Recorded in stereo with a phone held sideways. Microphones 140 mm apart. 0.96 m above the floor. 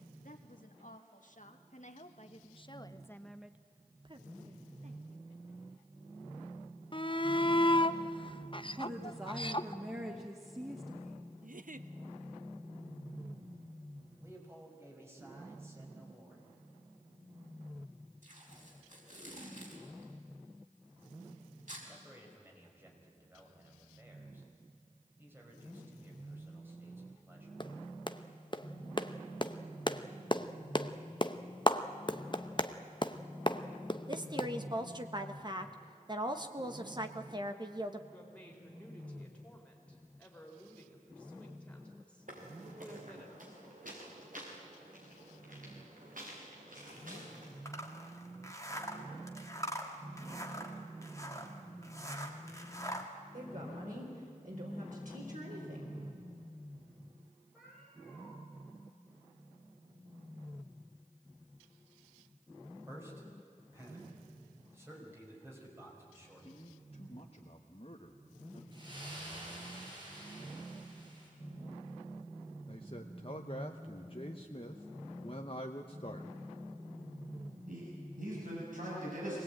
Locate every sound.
0.2 s a woman speaking: 75° left (ahead or behind), 2.5 m; by 5.3 s 60° right (ahead or behind), 1.5 m
6.9 s a shout: 35° left (ahead or behind), 0.9 m
8.7 s a woman speaking: 20° right (ahead or behind), 1.9 m
11.4 s a giggle: 70° right (ahead or behind), 0.8 m
14.2 s a man speaking: 20° right (ahead or behind), 4.5 m
18.2 s tape being pulled: 60° right (ahead or behind), 5 m
21.9 s a man speaking: 15° right (ahead or behind), 4.5 m
27.6 s a clap: 35° left (ahead or behind), 0.8 m
34.1 s a woman speaking: 30° right (ahead or behind), 1.4 m
38.1 s a woman speaking: 10° left (ahead or behind), 4.5 m
42.3 s footsteps: 65° right (ahead or behind), 5 m; by 47.5 s 70° right (ahead or behind), 8 m
47.6 s a zipper: 20° left (ahead or behind), 2 m
53.3 s a woman speaking: 70° right (ahead or behind), 4.5 m
57.5 s a cat meowing: 5° right (ahead or behind), 8 m
62.9 s a man speaking: 15° right (ahead or behind), 6 m
66.4 s a man speaking: 45° left (ahead or behind), 1.3 m
68.7 s a splash: 35° right (ahead or behind), 7 m
72.7 s a man speaking: 40° left (ahead or behind), 1.0 m
77.7 s a man speaking: 70° right (ahead or behind), 7 m